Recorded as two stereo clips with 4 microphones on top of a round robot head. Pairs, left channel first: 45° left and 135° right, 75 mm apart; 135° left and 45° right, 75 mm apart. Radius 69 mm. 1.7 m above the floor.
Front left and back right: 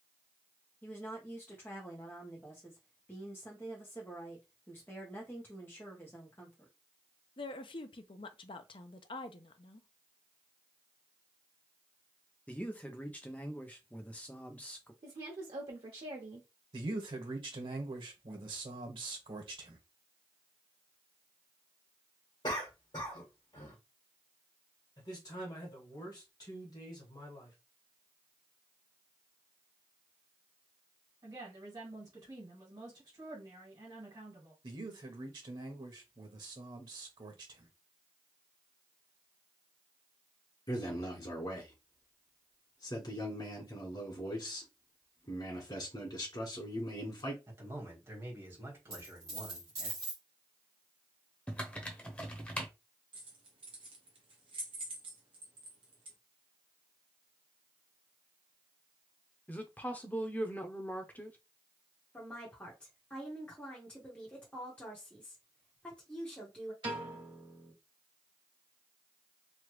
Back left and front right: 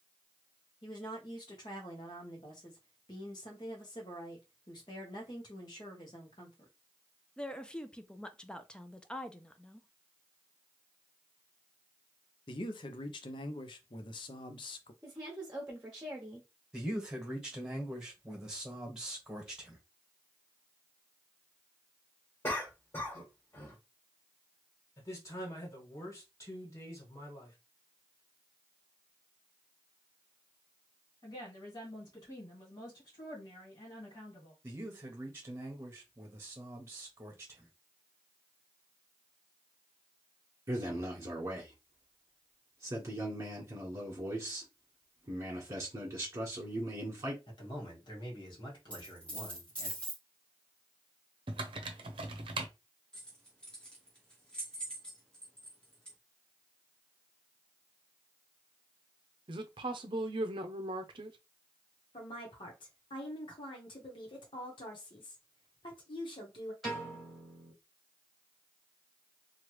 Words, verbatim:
He was not used to traveling on omnibuses, being something of a sybarite who spared nothing to ensure his own comfort. There are few people much about town that I do not know. The youth had reached an anguish where the sobs... Sc- his hand was open for charity. The youth had reached an anguish where the sobs scorched him. At this time, I had the worst two days of my life. Again, the resemblance between them was most extraordinary and unaccountable. The youth had reached an anguish where the sobs scorched him. Here then lies our way, said the young man in a low voice. Manifest no distrust, or you may invite. At the moment, there may be as much pleasure in one as... Is it possible you have not remarked it? For my part, I am inclined to believe it all Darcy's, but you shall do it.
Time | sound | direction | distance
0.8 | a woman speaking | 110° left | 0.9 m
7.4 | a woman speaking | 55° left | 0.5 m
12.5 | a man speaking | 120° left | 0.5 m
15.0 | a woman speaking | 120° right | 0.9 m
16.7 | a man speaking | 125° right | 1.3 m
22.4 | a cough | 80° left | 1.6 m
25.0 | a man speaking | 85° left | 1.6 m
31.2 | a woman speaking | 175° left | 1.7 m
34.6 | a man speaking | 105° right | 0.9 m
40.7 | a man speaking | 5° left | 1.2 m
47.5 | a man speaking | 165° left | 1.5 m
48.9 | a dropped coin | 160° right | 1.0 m
51.5 | typing on a keyboard | 30° right | 0.7 m
53.1 | keys jangling | 145° right | 0.6 m
59.5 | a woman speaking | 25° right | 0.5 m
62.1 | a woman speaking | 120° left | 1.1 m
66.8 | a piano | 135° right | 1.8 m